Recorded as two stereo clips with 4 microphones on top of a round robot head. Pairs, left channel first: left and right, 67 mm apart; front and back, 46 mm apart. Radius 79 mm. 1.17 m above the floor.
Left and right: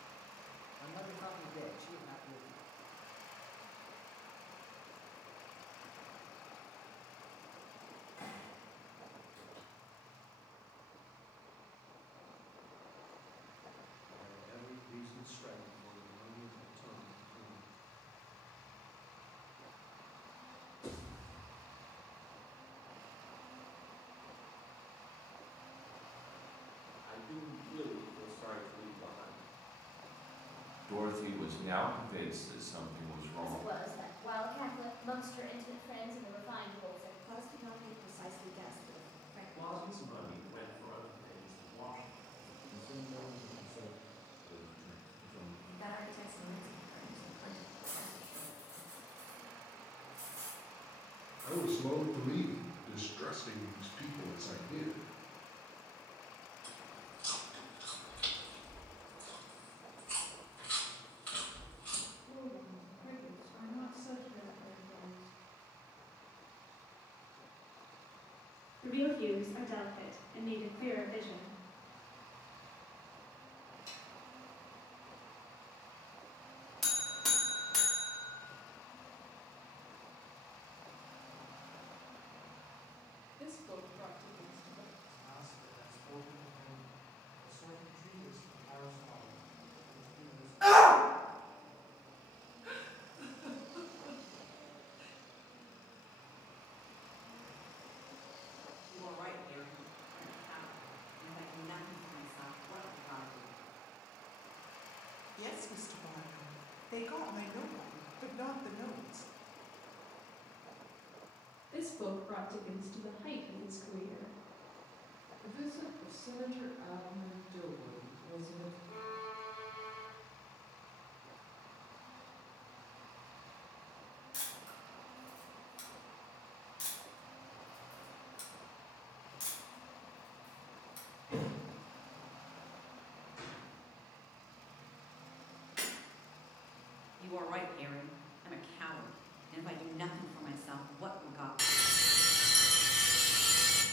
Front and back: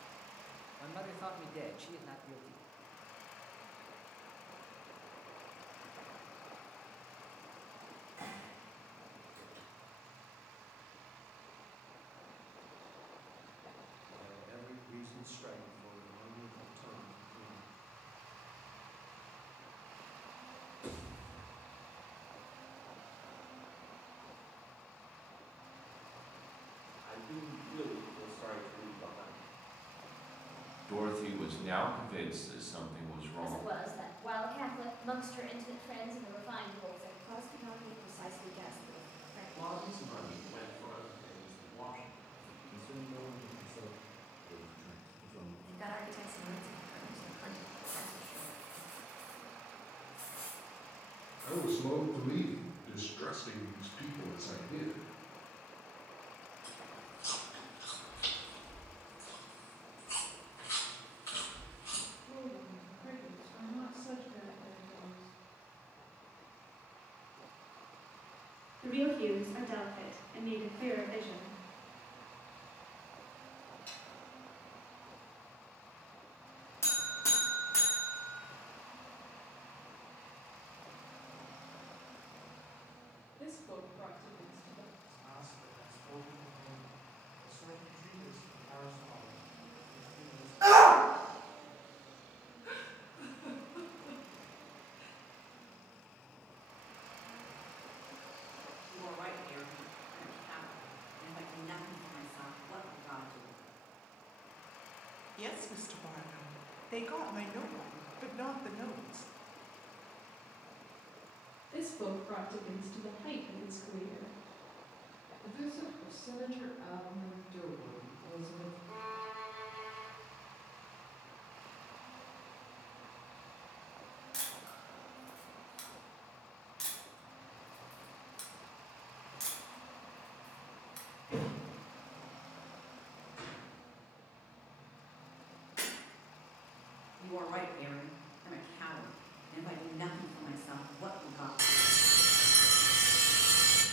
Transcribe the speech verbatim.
My mother thought me dead. She is not guilty. Every peace and strength for the moment of time. I do really feel sorry to leave behind. Dorothy was now convinced that something was wrong. As it was that while Catholic, amongst her intimate friends and the refined Bolzek, Protestant not be precisely guessed with Frank. While his money went for other things in Washington, considering no one can consult you've got architects and arts and firms and plenty. I was slow to leave, distrusting these people as I did. The real hues are delicate and need a clearer vision. This book brought tickets to the house that has spoken to him. A certain treatise from Aristotle. You are right, dear. I'm a Catholic, and if I can nothing for myself, what will God do? Yes, Mister Barnum. They got my notebook, but not the notes. This book brought Dickens to the height of his career. The visit of Senator Alvin Dover was with You are right, Aaron. I'm a coward. And if I do nothing for myself, what will God do?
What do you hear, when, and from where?
0.8 s a man speaking: 100° left, 0.5 m
7.8 s a cupboard door: 150° left, 0.6 m
14.1 s a man speaking: 150° left, 0.8 m
20.8 s a pop: 130° left, 1.4 m
27.0 s a man speaking: 65° left, 1.7 m
30.9 s a man speaking: 105° right, 0.7 m
33.4 s a woman speaking: 75° left, 1.3 m
37.2 s a woman speaking: 145° right, 0.5 m
39.5 s a woman speaking: 60° left, 1.6 m
42.4 s a man speaking: 145° left, 1.6 m
45.6 s a woman speaking: 90° left, 1.0 m
47.8 s cutlery clinking: 45° right, 0.9 m
51.4 s a man speaking: 10° left, 0.7 m
56.6 s chewing: 20° left, 1.7 m
62.3 s a woman speaking: 70° left, 1.6 m
68.8 s a woman speaking: 125° left, 1.1 m
73.9 s sawing: 60° left, 1.4 m
76.8 s a buzzer: 5° left, 1.0 m
83.4 s a woman speaking: 10° right, 1.2 m
85.0 s a man speaking: 115° left, 1.8 m
90.6 s a shout: straight behind, 0.7 m
92.6 s a giggle: 5° right, 1.1 m
98.9 s a woman speaking: 115° left, 1.9 m
105.4 s a woman speaking: 70° left, 0.7 m
111.7 s a woman speaking: 45° left, 1.1 m
115.4 s a woman speaking: 55° right, 0.8 m
118.9 s a violin: 115° left, 1.1 m
124.3 s a camera shutter: 80° left, 1.1 m
131.3 s a thud: 45° right, 1.5 m
133.4 s a gunshot: 50° left, 1.5 m
135.8 s breaking glass: 5° right, 0.9 m
137.2 s a woman speaking: 15° right, 0.9 m
141.6 s a bell: straight behind, 0.5 m